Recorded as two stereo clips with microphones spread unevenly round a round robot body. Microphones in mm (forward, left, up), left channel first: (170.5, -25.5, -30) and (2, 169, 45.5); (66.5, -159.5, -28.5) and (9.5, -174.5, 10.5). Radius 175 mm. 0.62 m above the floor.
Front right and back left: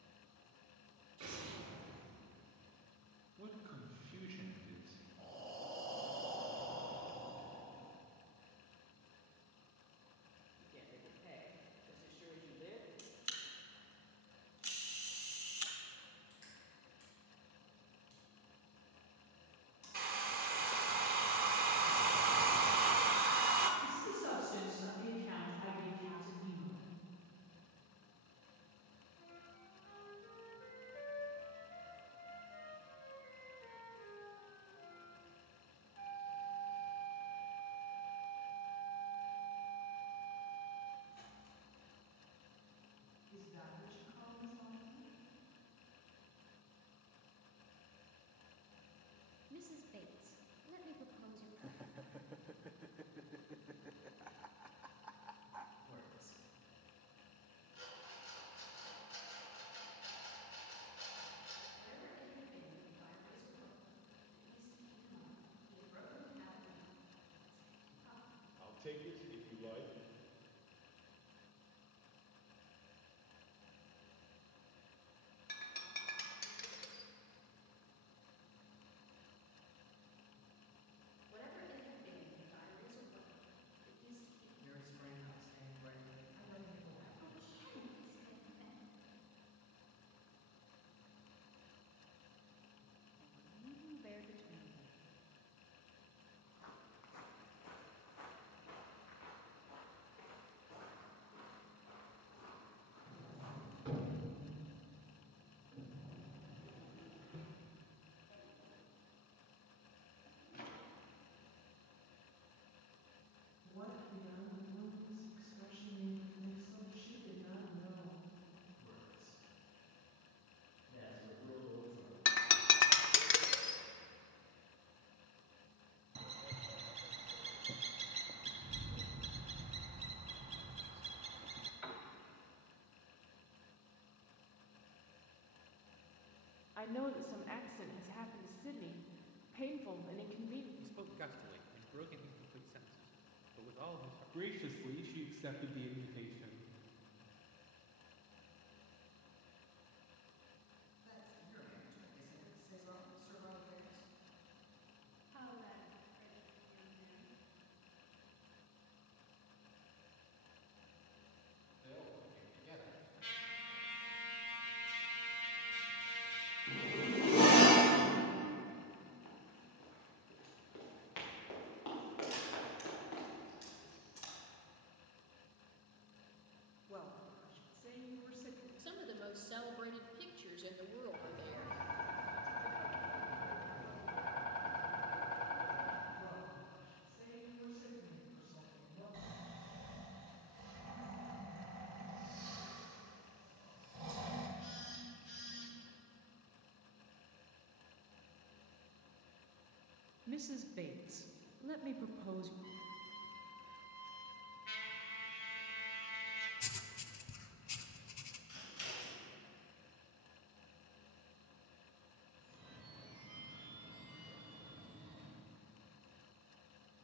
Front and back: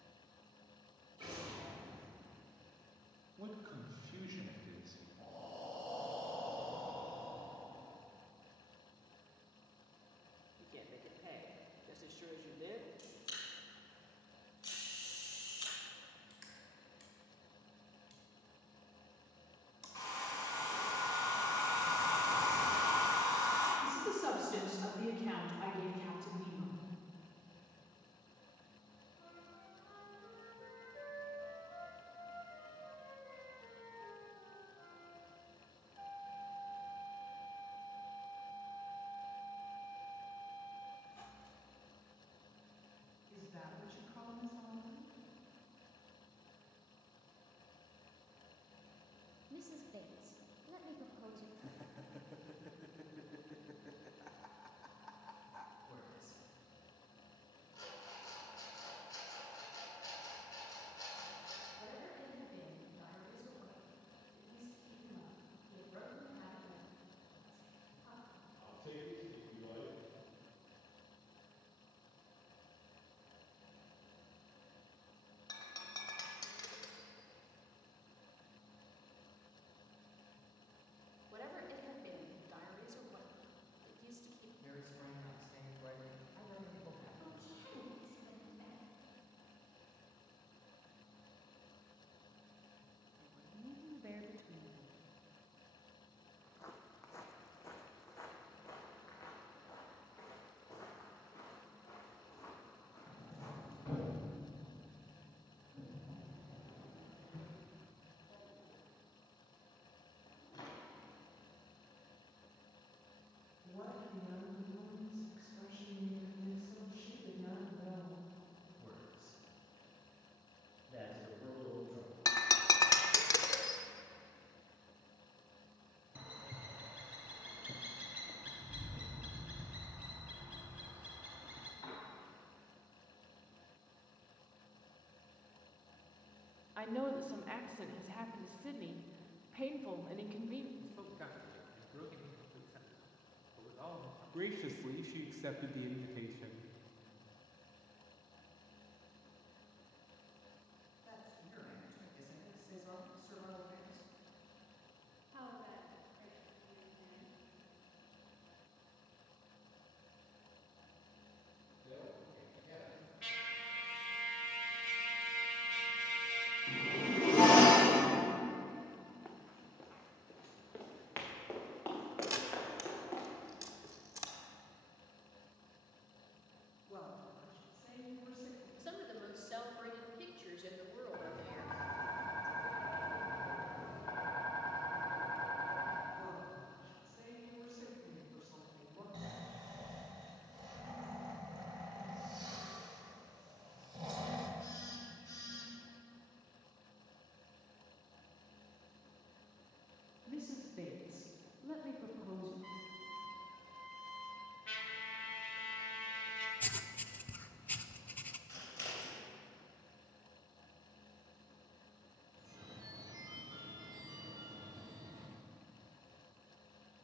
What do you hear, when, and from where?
1.2 s an explosion: 150° left, 1.3 m
3.4 s a man speaking: 145° right, 1.0 m
5.2 s breathing: 35° left, 1.4 m
10.6 s a man speaking: 120° right, 1.3 m
13.0 s a camera shutter: 35° left, 2 m
16.3 s crushing: 75° right, 3.5 m
19.9 s a hair dryer: 70° left, 1.1 m
23.8 s a woman speaking: 65° right, 1.9 m
29.2 s a flute: 5° left, 2 m
36.0 s a flute: 145° left, 0.9 m
41.0 s a squeak: 10° right, 1.2 m
43.3 s a woman speaking: 60° right, 4 m
49.5 s a woman speaking: 170° right, 0.6 m
51.6 s laughter: 20° left, 0.6 m
55.9 s a man speaking: 10° left, 2.5 m
57.7 s an alarm clock: 10° right, 4 m
61.8 s a woman speaking: 25° right, 4 m
68.6 s a man speaking: 35° left, 1.9 m
75.5 s breaking glass: 5° left, 1.2 m
81.3 s a woman speaking: 110° right, 1.9 m
84.6 s a man speaking: 30° right, 3 m
87.2 s a woman speaking: 20° right, 4 m
93.2 s a woman speaking: 80° right, 0.5 m
96.4 s footsteps: 50° right, 1.4 m; by 103.8 s 30° right, 5 m
103.1 s a sliding door: 50° left, 2 m
108.3 s a drawer: 10° left, 1.7 m
113.6 s a woman speaking: 45° right, 3.5 m
118.8 s a man speaking: 90° right, 3 m
122.2 s breaking glass: 5° right, 0.6 m
126.2 s a bird: 60° left, 0.5 m
131.8 s a piano: 40° left, 1.7 m
136.8 s a woman speaking: 40° right, 0.6 m
140.8 s a man speaking: 70° left, 0.6 m
144.3 s a man speaking: 135° right, 0.5 m
151.0 s a man speaking: 30° right, 4 m
155.3 s a woman speaking: straight behind, 0.8 m
161.8 s a man speaking: 20° left, 4 m
163.2 s a trumpet: 70° right, 3 m
166.7 s a zipper: 5° left, 1.7 m
169.2 s running footsteps: 80° right, 2.5 m; by 173.2 s 40° right, 4.5 m
172.2 s a camera shutter: 110° right, 1.3 m
176.9 s a woman speaking: 15° left, 1.3 m
178.8 s a woman speaking: 45° left, 0.9 m
181.1 s tapping: 5° left, 1.7 m
186.2 s a woman speaking: 100° right, 2.5 m
189.1 s snoring: 175° right, 0.9 m
194.6 s a phone buzzing: 20° right, 2.5 m
200.3 s a woman speaking: 80° left, 0.6 m
202.6 s a trumpet: 25° right, 1.4 m
204.7 s a trumpet: 20° right, 1.4 m
206.6 s writing: 45° right, 0.5 m
208.5 s scissors: 25° right, 2.5 m
212.4 s a phone ringing: 140° right, 0.9 m